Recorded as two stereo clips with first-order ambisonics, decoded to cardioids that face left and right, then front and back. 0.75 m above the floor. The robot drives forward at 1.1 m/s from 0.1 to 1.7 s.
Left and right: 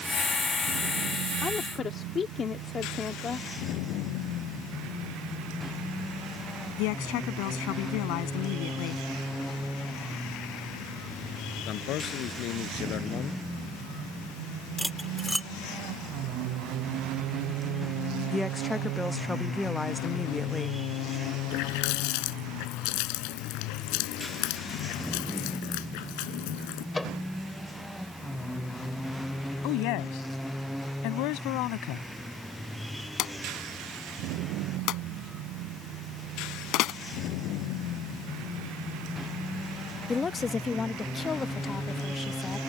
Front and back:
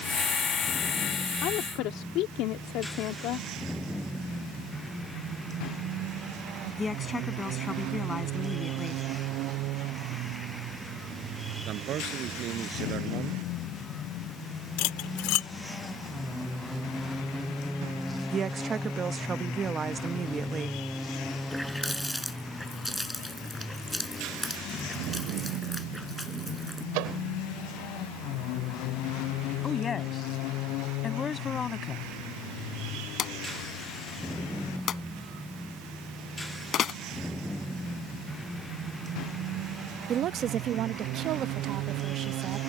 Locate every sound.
1.4 s a woman speaking: 20° left; by 3.4 s 25° left
6.8 s a woman speaking: 80° left
11.7 s a man speaking: 130° left
14.8 s cutlery clinking: 5° left
18.3 s a woman speaking: 170° left
21.5 s a running tap: 90° left
26.9 s a microwave: 175° left
29.6 s a woman speaking: 70° left
33.2 s a drawer: 60° left
40.1 s a woman speaking: 155° left